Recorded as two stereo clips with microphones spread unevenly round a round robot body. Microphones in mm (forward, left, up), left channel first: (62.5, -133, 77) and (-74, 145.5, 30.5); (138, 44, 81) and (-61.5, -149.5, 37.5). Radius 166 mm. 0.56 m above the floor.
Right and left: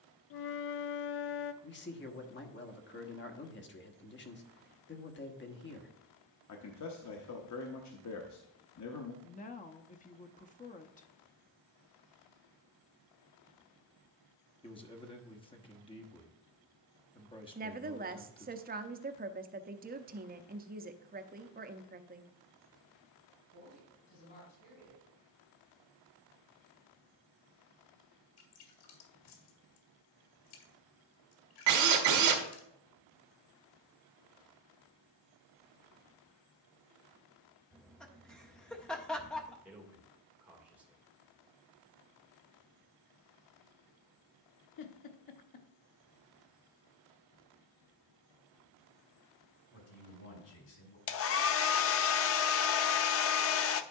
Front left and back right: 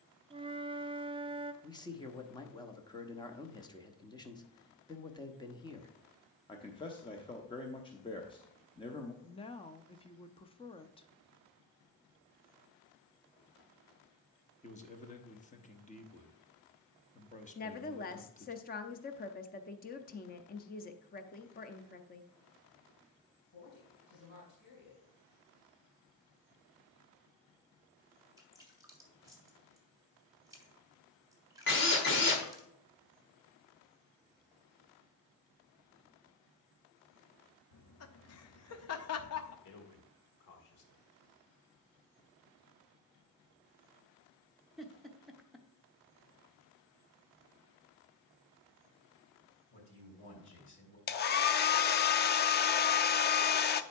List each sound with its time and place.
0.3 s a flute: 70° right, 0.6 m
1.6 s a man speaking: 35° right, 1.2 m
6.5 s a man speaking: 35° right, 1.0 m
9.2 s a woman speaking: 20° right, 0.7 m
14.6 s a man speaking: 5° left, 1.1 m
17.6 s a woman speaking: 95° left, 0.7 m
23.5 s a woman speaking: 10° right, 4 m
28.4 s dripping: 60° right, 2 m
31.7 s a drill: 95° left, 1.6 m
37.7 s laughter: 30° left, 1.2 m
39.6 s a man speaking: 35° left, 2 m
44.8 s a giggle: 50° right, 1.0 m
49.7 s a man speaking: 20° right, 5 m
51.1 s a hair dryer: 15° right, 0.6 m